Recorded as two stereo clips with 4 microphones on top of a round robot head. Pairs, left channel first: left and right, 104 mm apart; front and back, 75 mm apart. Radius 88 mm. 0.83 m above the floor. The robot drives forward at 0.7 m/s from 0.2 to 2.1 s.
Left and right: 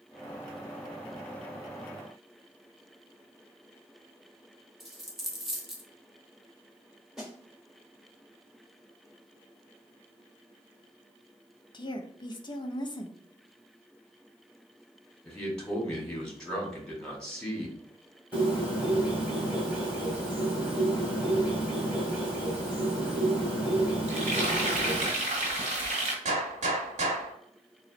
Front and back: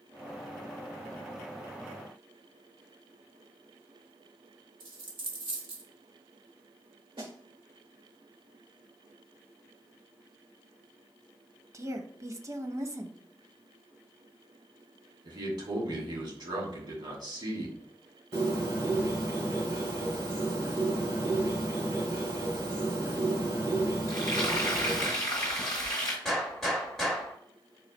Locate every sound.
4.8 s a dropped coin: straight behind, 1.2 m
7.2 s a snare drum: straight behind, 1.6 m
11.7 s a woman speaking: 130° left, 0.8 m
15.2 s a man speaking: 170° left, 2 m
18.3 s a bird: 165° right, 2 m
24.1 s frying: 60° right, 1.4 m
26.2 s a gunshot: 85° right, 1.2 m